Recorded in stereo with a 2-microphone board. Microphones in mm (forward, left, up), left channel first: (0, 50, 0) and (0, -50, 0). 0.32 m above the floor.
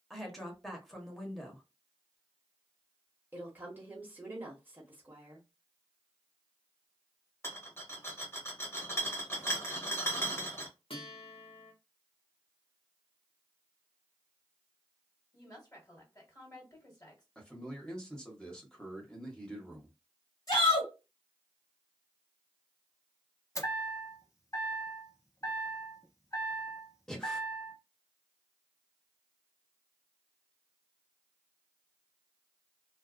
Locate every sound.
0.1 s a woman speaking: centre (ahead or behind), 0.9 m
3.3 s a woman speaking: 20° right (ahead or behind), 0.9 m
7.4 s a rattle: 25° left (ahead or behind), 1.0 m
10.9 s a guitar: 70° left (ahead or behind), 1.3 m
15.3 s a woman speaking: 25° left (ahead or behind), 1.8 m
17.4 s a man speaking: 10° left (ahead or behind), 1.1 m
20.5 s a shout: 35° left (ahead or behind), 1.8 m
23.6 s a chime: 35° left (ahead or behind), 0.8 m
27.1 s breathing: 5° left (ahead or behind), 0.8 m